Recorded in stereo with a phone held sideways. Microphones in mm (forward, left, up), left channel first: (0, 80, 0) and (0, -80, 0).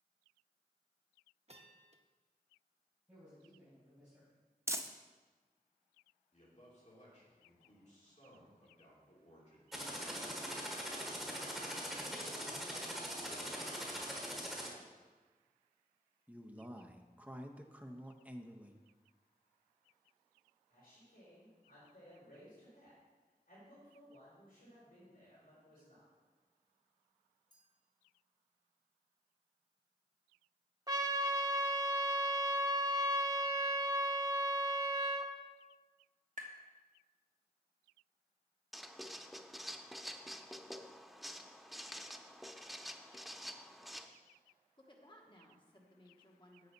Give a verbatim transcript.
It was a deepening of the mystery. The above selection includes some of doubtful origin. You lie, cried the colonel angrily. As she came, Anthea raised her head and looked for one who should have been there but was not.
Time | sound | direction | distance
1.5 | a bell | 40° right (ahead or behind) | 0.8 m
3.1 | a man speaking | 5° right (ahead or behind) | 4 m
4.7 | crumpling | 15° right (ahead or behind) | 0.5 m
6.3 | a man speaking | 50° left (ahead or behind) | 3 m
9.7 | typing on a keyboard | centre (ahead or behind) | 1.6 m
16.3 | a man speaking | 10° right (ahead or behind) | 0.7 m
20.7 | a man speaking | 60° left (ahead or behind) | 4 m
27.5 | a clink | 50° left (ahead or behind) | 4.5 m
30.9 | a trumpet | 25° right (ahead or behind) | 0.7 m
36.4 | tapping | 55° right (ahead or behind) | 1.0 m
38.7 | writing | centre (ahead or behind) | 0.6 m
44.8 | a woman speaking | 30° left (ahead or behind) | 1.5 m